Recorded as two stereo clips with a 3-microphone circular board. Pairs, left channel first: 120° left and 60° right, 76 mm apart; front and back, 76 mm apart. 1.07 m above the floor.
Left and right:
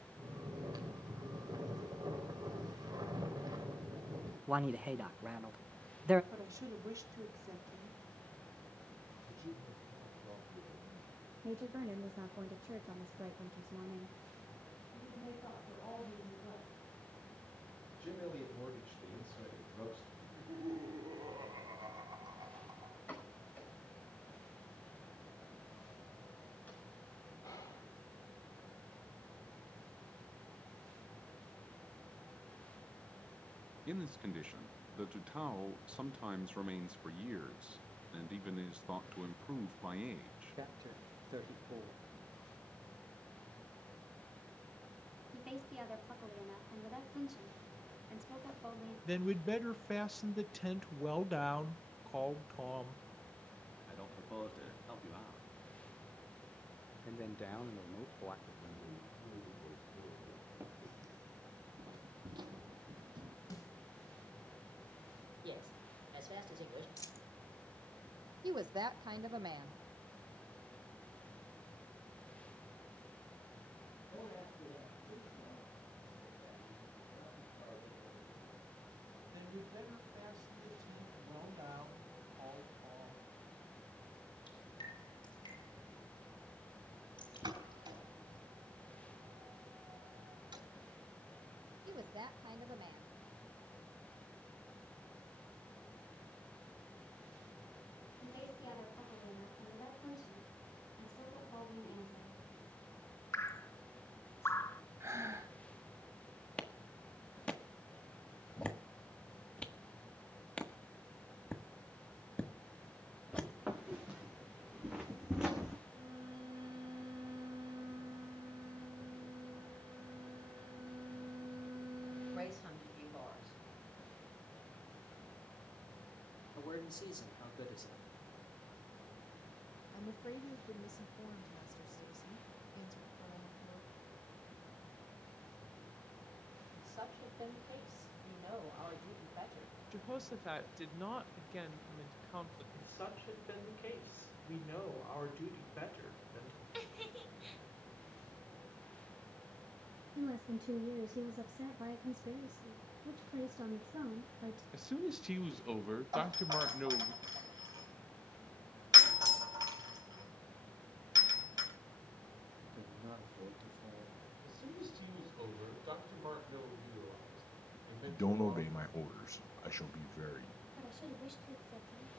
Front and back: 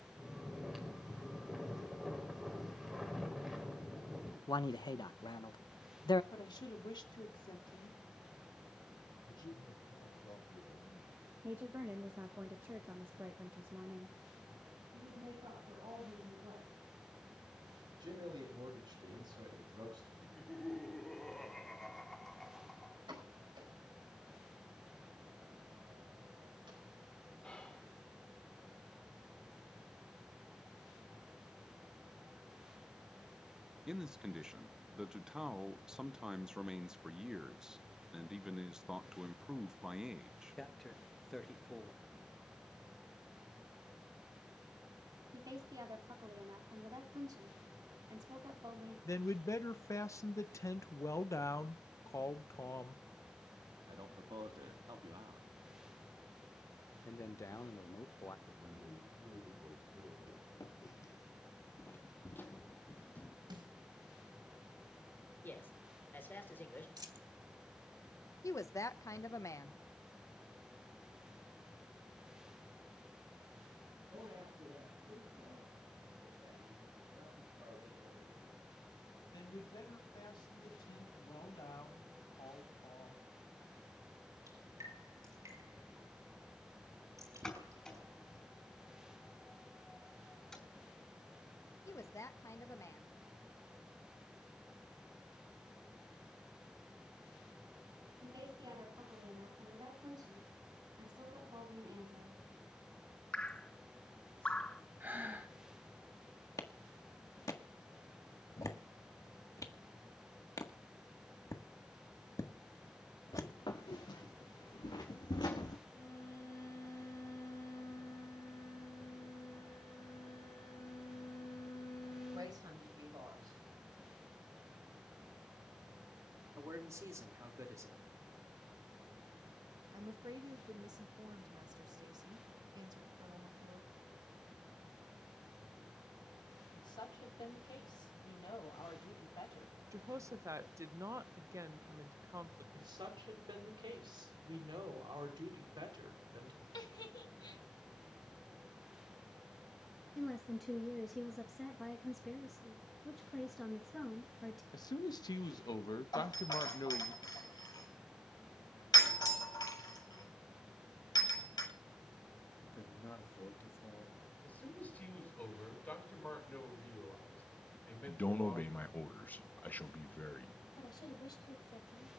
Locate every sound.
0.2 s snoring: 95° right, 3.5 m
4.5 s a man speaking: 10° left, 0.6 m
6.3 s a woman speaking: 15° right, 2.5 m
9.3 s a man speaking: 20° right, 4.5 m
11.4 s a woman speaking: 120° right, 0.9 m
14.9 s a woman speaking: straight behind, 9 m
18.0 s a man speaking: 170° right, 7 m
20.2 s laughter: 85° right, 2 m
23.1 s a pop: 175° right, 5 m
27.4 s whispering: 75° left, 4 m
33.9 s a man speaking: 115° right, 0.6 m
40.6 s a man speaking: 90° right, 1.1 m
45.3 s a woman speaking: 145° right, 2.5 m
49.0 s a man speaking: 30° left, 0.7 m
53.9 s a man speaking: 155° right, 1.7 m
57.0 s a man speaking: 45° left, 0.6 m
58.5 s a man speaking: 135° left, 4.5 m
60.3 s footsteps: 5° left, 1.5 m; by 63.4 s 70° right, 3.5 m
63.5 s a snare drum: 160° left, 4 m
65.4 s a man speaking: 65° right, 3.5 m
67.0 s a dropped coin: 155° left, 1.9 m
68.4 s a woman speaking: 45° right, 0.7 m
74.1 s a man speaking: 145° left, 8.5 m
79.3 s a man speaking: 20° right, 7 m
84.5 s dripping: 135° left, 7 m
87.4 s a pop: 85° right, 5 m
91.8 s a woman speaking: 50° right, 1.1 m
98.2 s a woman speaking: 155° left, 9.5 m
103.3 s dripping: 70° left, 1.0 m
105.0 s breathing: 115° right, 2.5 m
106.6 s a clap: 40° left, 1.5 m
113.3 s footsteps: 15° left, 6 m; by 115.8 s 20° left, 4 m
115.9 s a violin: 50° right, 5.5 m
122.3 s a woman speaking: 150° right, 5.5 m
126.6 s a man speaking: 130° left, 2.5 m
129.9 s a woman speaking: 150° left, 1.2 m
136.8 s a woman speaking: 20° right, 6 m
139.9 s a woman speaking: 145° right, 0.6 m
142.7 s a woman speaking: straight behind, 3.5 m
146.7 s a giggle: 25° left, 1.1 m
150.2 s a woman speaking: 90° right, 1.2 m
154.7 s a man speaking: 20° left, 1.0 m
156.1 s a doorbell: 30° right, 7.5 m
162.6 s a man speaking: 60° right, 1.3 m
164.4 s a man speaking: 70° right, 5.5 m
168.1 s a man speaking: 65° left, 0.9 m
170.8 s a woman speaking: 25° left, 6 m